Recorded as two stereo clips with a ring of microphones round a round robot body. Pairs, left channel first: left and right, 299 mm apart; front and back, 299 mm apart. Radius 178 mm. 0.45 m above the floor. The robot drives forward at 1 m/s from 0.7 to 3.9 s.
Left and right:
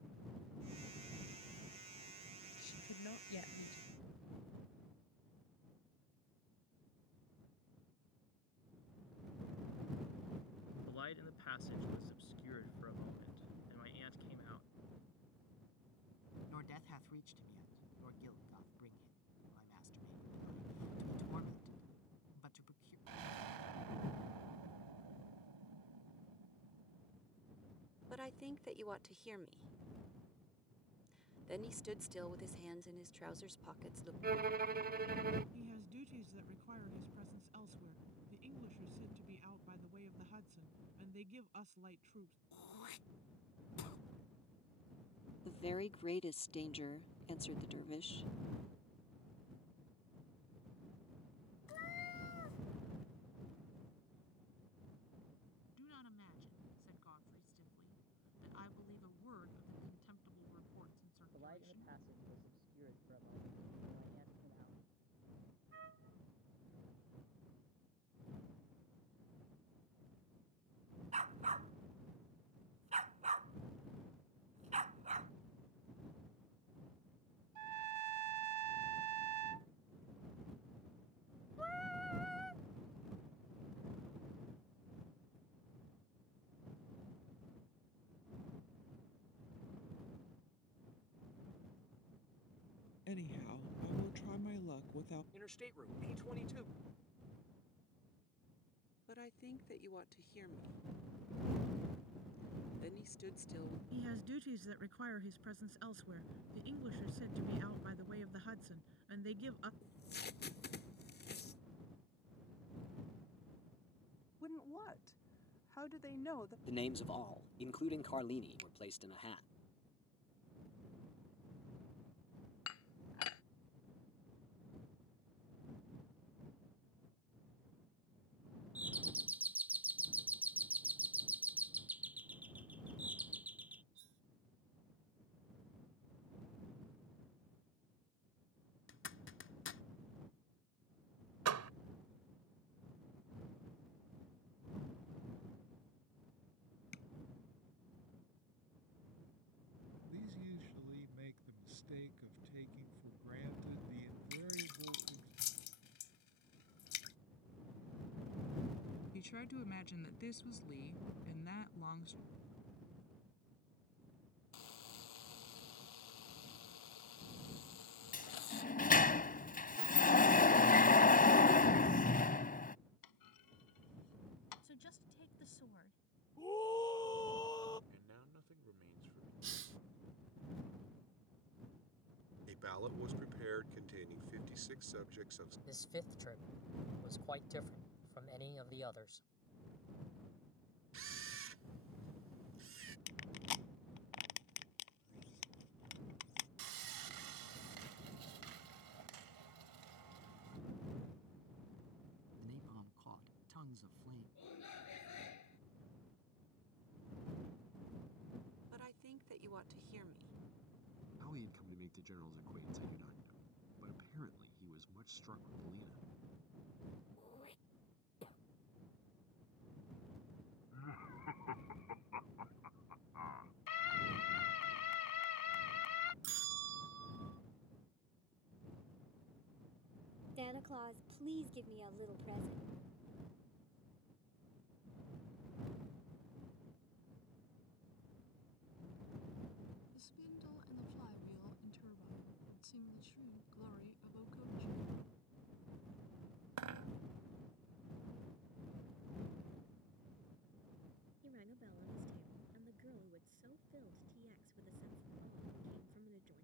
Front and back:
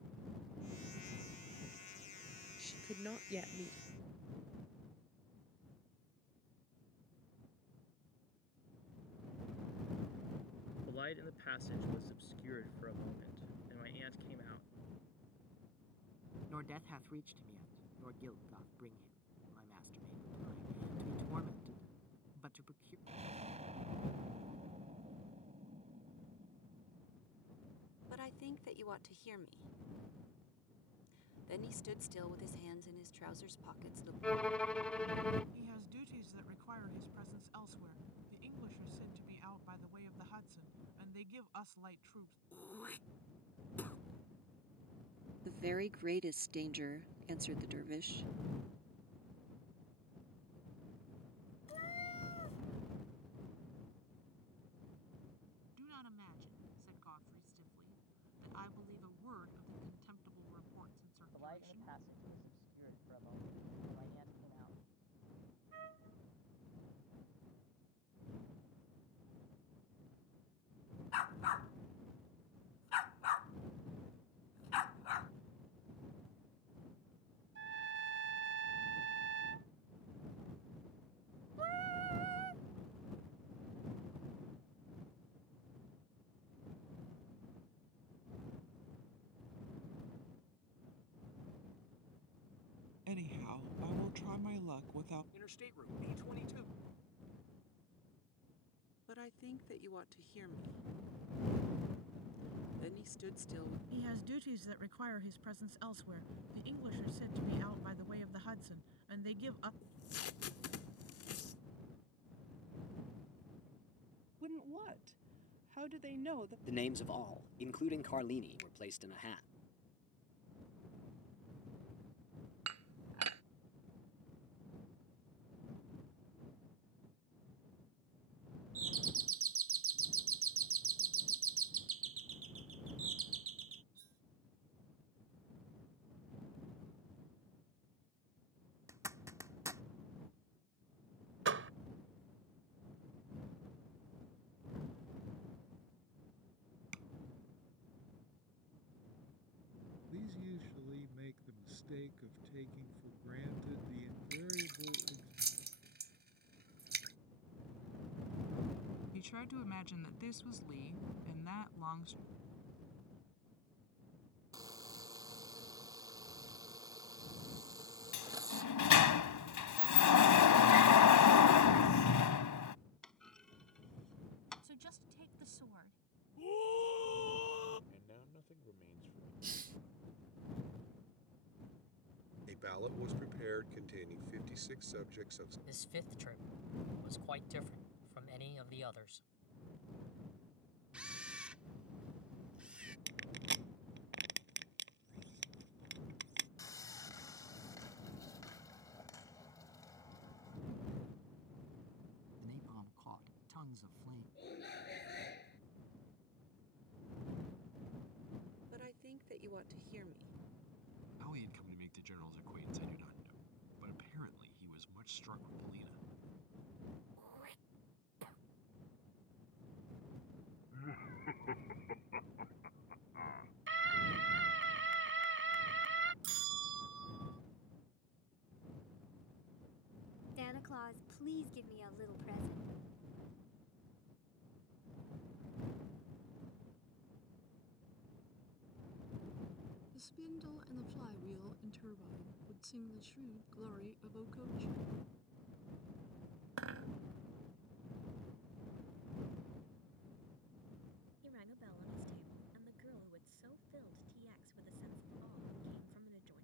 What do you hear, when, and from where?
2.6 s a woman speaking: 90° left; by 3.8 s 100° left
10.9 s a man speaking: 60° left
16.5 s a man speaking: 95° left
23.1 s an explosion: 110° right
28.1 s a woman speaking: straight ahead
34.2 s a violin: 85° right
35.5 s a woman speaking: 160° right
42.5 s throat clearing: 85° left
45.5 s a woman speaking: 145° left
51.7 s a cat meowing: 70° left
55.8 s a woman speaking: 145° left
61.3 s a man speaking: 155° right
65.7 s a trumpet: 150° right
71.1 s a dog barking: 20° right
77.5 s a trumpet: 125° right
81.6 s singing: straight behind
93.1 s a woman speaking: 150° left
95.3 s a man speaking: straight ahead
99.1 s a woman speaking: 35° left
103.9 s a woman speaking: 145° right
109.8 s tape being pulled: 35° left
114.4 s a woman speaking: 155° left
116.7 s a man speaking: 40° left
118.6 s a finger snap: 25° right
122.7 s dishes clattering: 140° left
128.8 s a doorbell: 175° right
133.9 s cutlery clinking: 130° right
138.9 s a zipper: 105° left
141.4 s a door slam: 130° right
146.9 s tapping: 150° left
150.1 s a man speaking: 120° right
154.3 s dripping: 120° left
159.1 s a woman speaking: 30° left
164.5 s a buzzer: 100° left
168.1 s a sliding door: 25° left
173.0 s a clunk: 90° left
174.6 s a woman speaking: 145° left
176.4 s a scream: 15° left
177.9 s a man speaking: 65° right
179.4 s a hiss: 125° right
182.5 s a man speaking: 130° right
185.7 s a man speaking: 10° left
190.9 s a camera shutter: 95° right
193.1 s crushing: 125° left
196.6 s sawing: 80° right
202.4 s a man speaking: 140° right
204.3 s a shout: 60° left
208.7 s a woman speaking: 120° right
211.2 s a man speaking: 170° right
217.2 s throat clearing: 165° left
220.7 s laughter: 60° left
223.7 s a scream: 130° left
226.2 s a bell: 140° right
230.4 s a woman speaking: 20° right
239.9 s a woman speaking: 90° left
246.6 s a dropped coin: 130° right
251.2 s a woman speaking: 160° right